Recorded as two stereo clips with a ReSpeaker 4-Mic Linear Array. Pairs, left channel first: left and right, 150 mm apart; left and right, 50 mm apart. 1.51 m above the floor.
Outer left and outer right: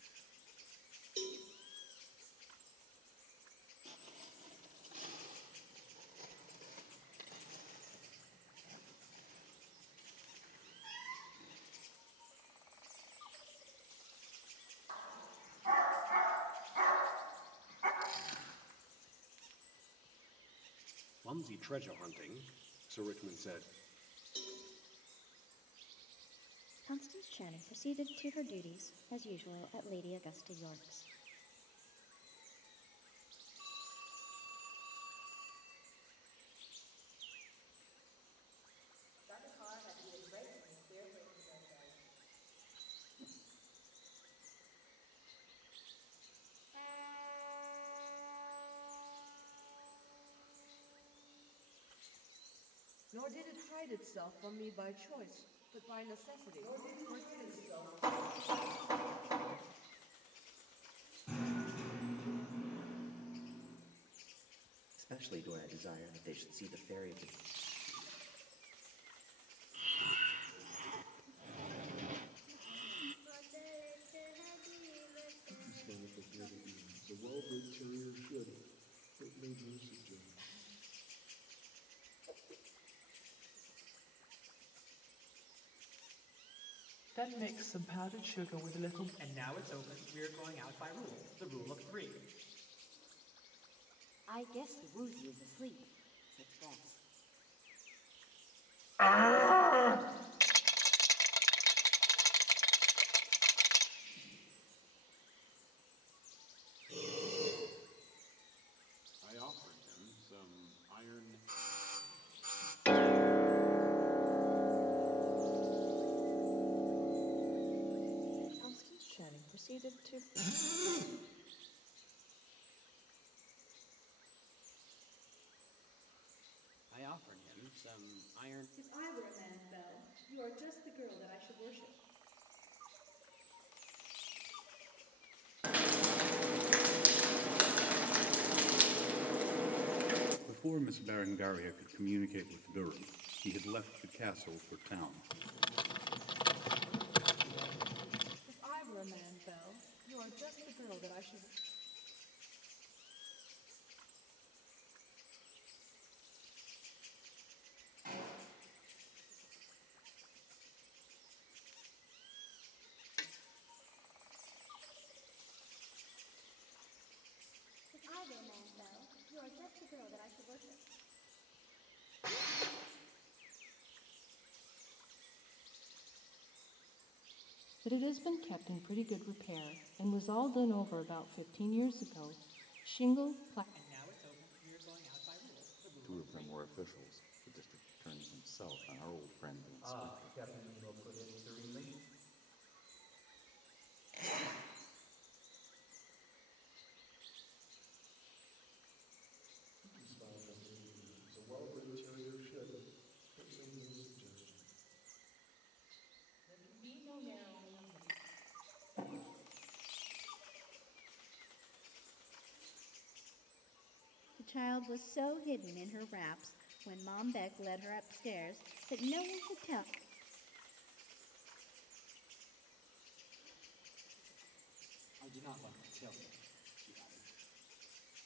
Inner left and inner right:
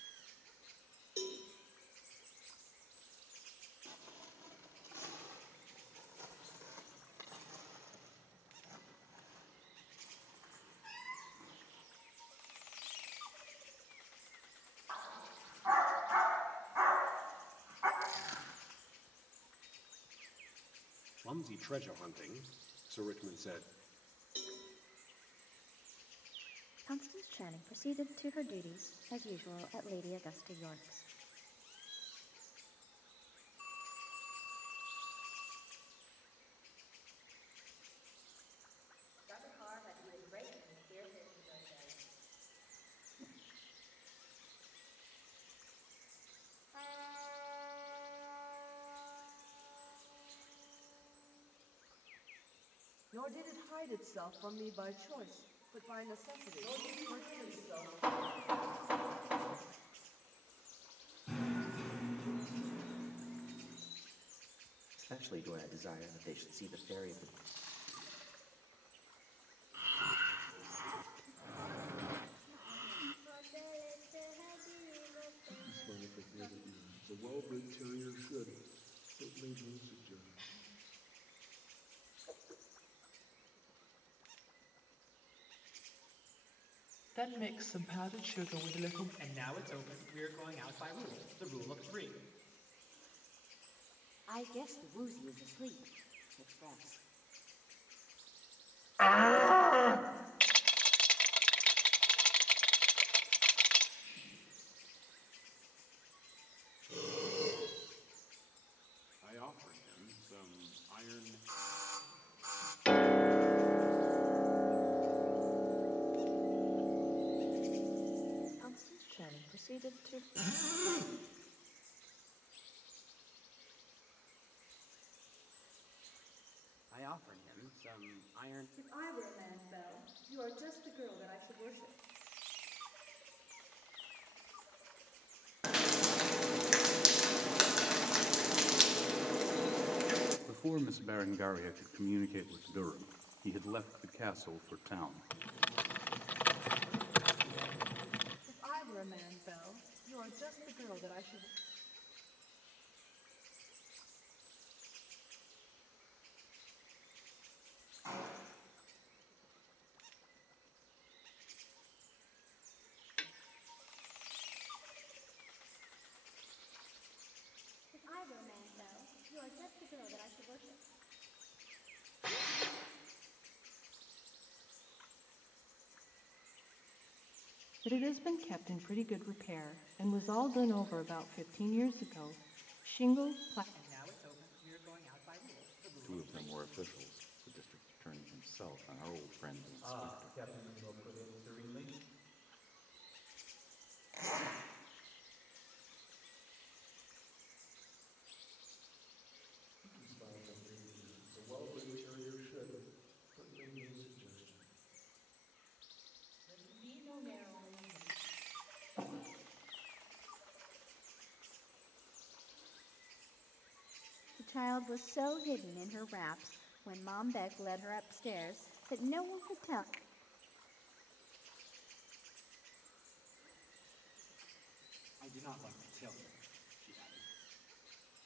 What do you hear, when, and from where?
1.2 s a cowbell: 80° right, 4.5 m
3.9 s footsteps: 50° right (ahead or behind), 2.5 m; by 11.8 s 70° right (ahead or behind), 7.5 m
10.8 s a cat meowing: 5° left (ahead or behind), 2.0 m
14.9 s a dog barking: 65° right (ahead or behind), 5 m
18.0 s crushing: 75° right (ahead or behind), 4 m
21.2 s a man speaking: 15° right (ahead or behind), 1.0 m
24.4 s a cowbell: 35° right (ahead or behind), 5.5 m
26.9 s a woman speaking: 50° left (ahead or behind), 0.7 m
33.6 s a phone ringing: 45° right (ahead or behind), 6 m
39.3 s a woman speaking: 30° right (ahead or behind), 6 m
43.2 s a whoosh: 75° right (ahead or behind), 2.5 m
46.7 s a trumpet: 70° right (ahead or behind), 4.5 m
53.1 s a woman speaking: 85° right, 2.5 m
56.6 s a woman speaking: 85° right, 6.5 m
58.0 s hammering: 25° right (ahead or behind), 2.5 m
61.3 s knocking: 5° right (ahead or behind), 8.5 m
65.0 s a man speaking: 70° right (ahead or behind), 1.7 m
67.4 s a crack: 45° right (ahead or behind), 10 m
69.7 s breathing: 55° right (ahead or behind), 0.6 m
73.2 s singing: 75° right (ahead or behind), 1.4 m
75.5 s a man speaking: 90° right, 3 m
80.4 s a cough: 10° right (ahead or behind), 3.5 m
82.3 s a whoosh: 65° right (ahead or behind), 1.7 m
87.2 s a woman speaking: 15° left (ahead or behind), 1.7 m
89.2 s a man speaking: centre (ahead or behind), 3.5 m
94.3 s a woman speaking: 10° right (ahead or behind), 1.5 m
99.0 s a shout: 15° left (ahead or behind), 1.6 m
100.4 s a rattle: 20° left (ahead or behind), 0.6 m
104.0 s whispering: 65° right (ahead or behind), 8.5 m
106.9 s breathing: 50° right (ahead or behind), 6 m
109.2 s a man speaking: 30° right (ahead or behind), 1.9 m
111.5 s a doorbell: 70° right (ahead or behind), 1.2 m
112.8 s a piano: 15° left (ahead or behind), 1.4 m
118.6 s a woman speaking: 40° left (ahead or behind), 1.2 m
120.3 s a zipper: 45° right (ahead or behind), 2.5 m
126.9 s a man speaking: 60° right (ahead or behind), 1.0 m
128.8 s a woman speaking: 65° right (ahead or behind), 4.5 m
135.6 s dripping: 10° right (ahead or behind), 0.8 m
140.5 s a man speaking: 70° right (ahead or behind), 0.8 m
145.3 s typing on a keyboard: 30° left (ahead or behind), 0.6 m
148.5 s a woman speaking: 45° right (ahead or behind), 1.7 m
151.6 s a bicycle bell: 55° right (ahead or behind), 3 m
158.0 s a gunshot: 75° right (ahead or behind), 8 m
163.2 s tapping: 25° left (ahead or behind), 0.6 m
167.9 s a woman speaking: 15° right (ahead or behind), 2.5 m
172.2 s a drill: 15° right (ahead or behind), 4 m
177.8 s a woman speaking: 35° left (ahead or behind), 0.7 m
183.7 s a man speaking: 60° right (ahead or behind), 2.5 m
186.0 s a man speaking: 25° left (ahead or behind), 1.0 m
189.8 s a man speaking: 20° right (ahead or behind), 6 m
194.1 s a zipper: 70° right (ahead or behind), 8 m
199.8 s a man speaking: 45° right (ahead or behind), 7.5 m
206.5 s a woman speaking: 15° right (ahead or behind), 7 m
208.1 s tapping: 65° right (ahead or behind), 6 m
214.4 s a woman speaking: 65° left (ahead or behind), 0.5 m
219.9 s a finger snap: 55° right (ahead or behind), 0.9 m
225.2 s a man speaking: 40° right (ahead or behind), 3 m